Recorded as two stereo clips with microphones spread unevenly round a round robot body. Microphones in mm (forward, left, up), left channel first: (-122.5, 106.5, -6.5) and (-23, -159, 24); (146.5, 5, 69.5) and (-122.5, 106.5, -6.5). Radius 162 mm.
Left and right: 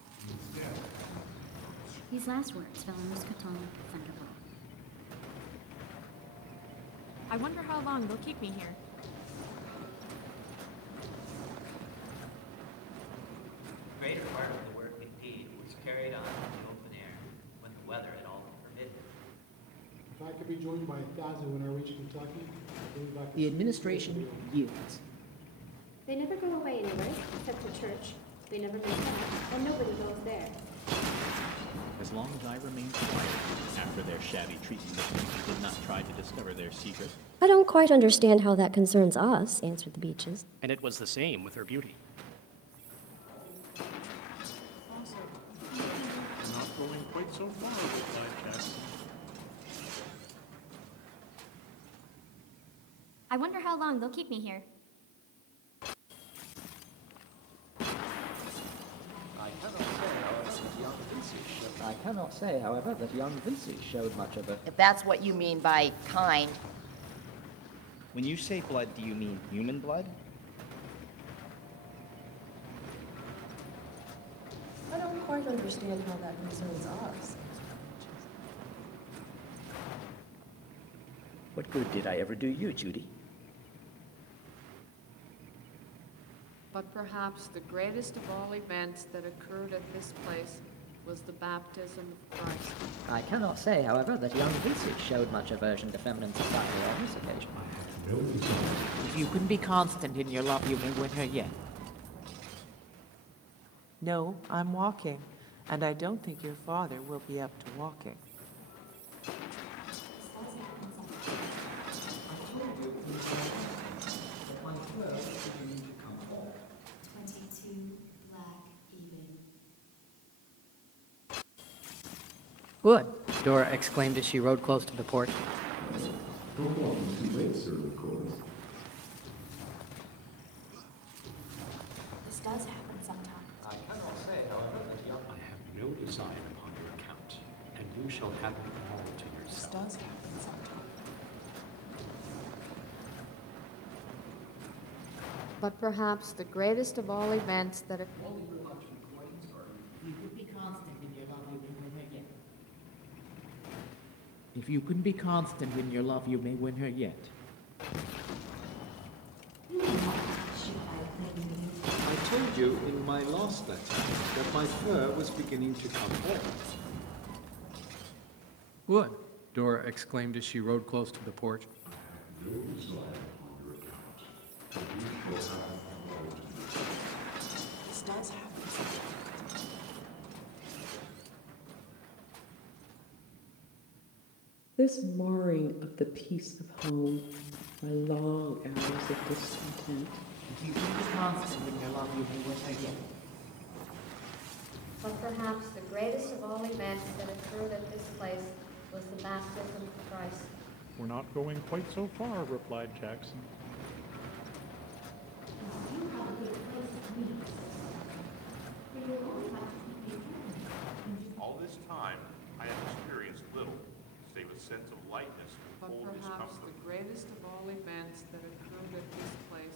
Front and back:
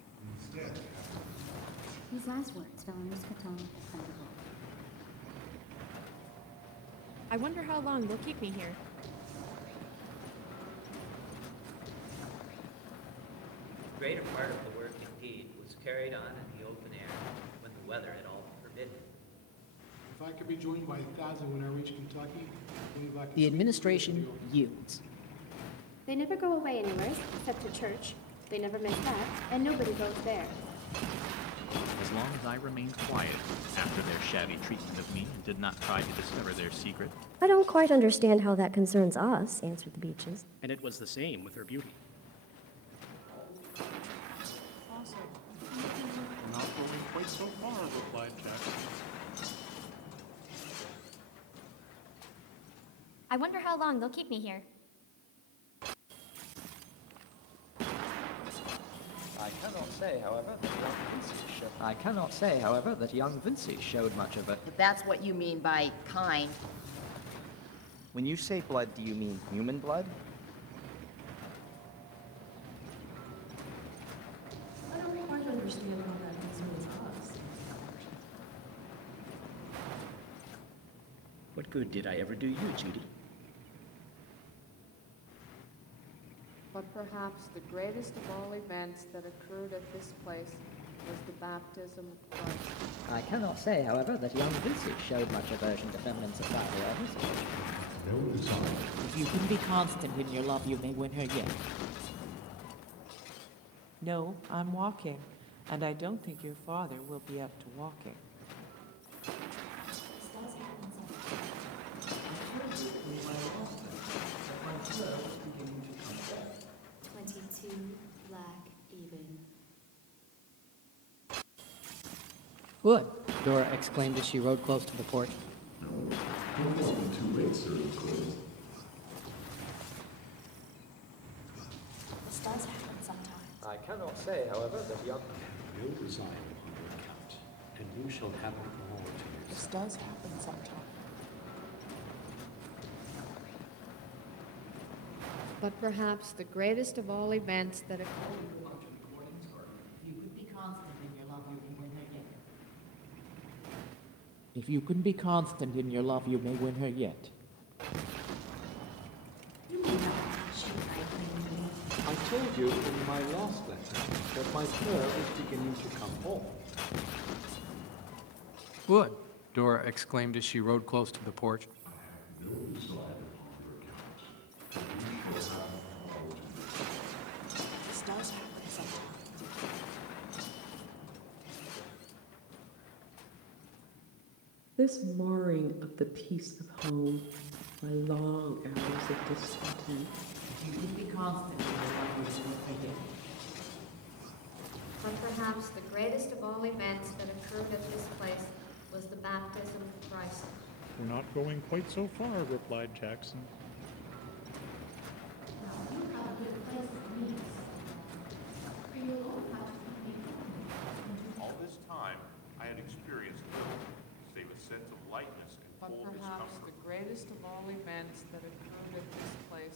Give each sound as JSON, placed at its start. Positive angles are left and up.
{"t": 0.2, "sound": "a man speaking", "azimuth_deg": 100, "distance_m": 9.5}
{"t": 2.1, "sound": "a woman speaking", "azimuth_deg": -105, "distance_m": 1.6}
{"t": 7.3, "sound": "a woman speaking", "azimuth_deg": 110, "distance_m": 0.7}
{"t": 13.9, "sound": "a man speaking", "azimuth_deg": 110, "distance_m": 4.0}
{"t": 20.1, "sound": "a man speaking", "azimuth_deg": 10, "distance_m": 3.0}
{"t": 23.4, "sound": "a man speaking", "azimuth_deg": -10, "distance_m": 0.5}
{"t": 26.1, "sound": "a woman speaking", "azimuth_deg": 45, "distance_m": 2.0}
{"t": 32.0, "sound": "a man speaking", "azimuth_deg": 0, "distance_m": 0.6}
{"t": 37.4, "sound": "a woman speaking", "azimuth_deg": -145, "distance_m": 0.6}
{"t": 40.6, "sound": "a man speaking", "azimuth_deg": -80, "distance_m": 0.5}
{"t": 43.2, "sound": "a man speaking", "azimuth_deg": 5, "distance_m": 10.0}
{"t": 44.9, "sound": "a woman speaking", "azimuth_deg": 140, "distance_m": 2.0}
{"t": 46.4, "sound": "a man speaking", "azimuth_deg": 145, "distance_m": 1.4}
{"t": 53.3, "sound": "a woman speaking", "azimuth_deg": -35, "distance_m": 0.9}
{"t": 59.4, "sound": "a man speaking", "azimuth_deg": -25, "distance_m": 1.4}
{"t": 61.8, "sound": "a man speaking", "azimuth_deg": 5, "distance_m": 0.7}
{"t": 64.7, "sound": "a woman speaking", "azimuth_deg": -75, "distance_m": 0.9}
{"t": 68.1, "sound": "a man speaking", "azimuth_deg": 120, "distance_m": 0.5}
{"t": 74.9, "sound": "a woman speaking", "azimuth_deg": -150, "distance_m": 4.0}
{"t": 81.6, "sound": "a man speaking", "azimuth_deg": -175, "distance_m": 1.2}
{"t": 86.7, "sound": "a woman speaking", "azimuth_deg": -105, "distance_m": 1.5}
{"t": 93.1, "sound": "a man speaking", "azimuth_deg": -85, "distance_m": 0.6}
{"t": 97.6, "sound": "a man speaking", "azimuth_deg": -25, "distance_m": 4.0}
{"t": 99.0, "sound": "a woman speaking", "azimuth_deg": -160, "distance_m": 1.0}
{"t": 104.0, "sound": "a woman speaking", "azimuth_deg": -150, "distance_m": 0.8}
{"t": 110.1, "sound": "a woman speaking", "azimuth_deg": 90, "distance_m": 7.5}
{"t": 112.3, "sound": "a man speaking", "azimuth_deg": 120, "distance_m": 10.0}
{"t": 117.0, "sound": "a woman speaking", "azimuth_deg": 70, "distance_m": 3.0}
{"t": 122.8, "sound": "a man speaking", "azimuth_deg": -160, "distance_m": 0.6}
{"t": 125.8, "sound": "a man speaking", "azimuth_deg": 20, "distance_m": 9.0}
{"t": 132.2, "sound": "a woman speaking", "azimuth_deg": -35, "distance_m": 3.0}
{"t": 133.6, "sound": "a man speaking", "azimuth_deg": 80, "distance_m": 3.5}
{"t": 135.3, "sound": "a man speaking", "azimuth_deg": -85, "distance_m": 3.0}
{"t": 139.5, "sound": "a woman speaking", "azimuth_deg": 95, "distance_m": 1.6}
{"t": 145.6, "sound": "a woman speaking", "azimuth_deg": 175, "distance_m": 1.0}
{"t": 148.2, "sound": "a man speaking", "azimuth_deg": -25, "distance_m": 9.5}
{"t": 149.9, "sound": "a woman speaking", "azimuth_deg": 170, "distance_m": 7.0}
{"t": 154.6, "sound": "a woman speaking", "azimuth_deg": 115, "distance_m": 0.7}
{"t": 159.7, "sound": "a woman speaking", "azimuth_deg": 30, "distance_m": 7.0}
{"t": 162.1, "sound": "a man speaking", "azimuth_deg": -120, "distance_m": 1.9}
{"t": 168.9, "sound": "a man speaking", "azimuth_deg": -25, "distance_m": 0.5}
{"t": 171.8, "sound": "a man speaking", "azimuth_deg": -20, "distance_m": 9.5}
{"t": 177.9, "sound": "a woman speaking", "azimuth_deg": 135, "distance_m": 2.5}
{"t": 184.8, "sound": "a woman speaking", "azimuth_deg": 155, "distance_m": 1.4}
{"t": 190.5, "sound": "a woman speaking", "azimuth_deg": -160, "distance_m": 7.0}
{"t": 195.0, "sound": "a woman speaking", "azimuth_deg": 20, "distance_m": 4.5}
{"t": 201.0, "sound": "a man speaking", "azimuth_deg": 25, "distance_m": 0.6}
{"t": 205.6, "sound": "a woman speaking", "azimuth_deg": 25, "distance_m": 8.0}
{"t": 211.4, "sound": "a man speaking", "azimuth_deg": -50, "distance_m": 2.5}
{"t": 215.8, "sound": "a woman speaking", "azimuth_deg": -30, "distance_m": 1.9}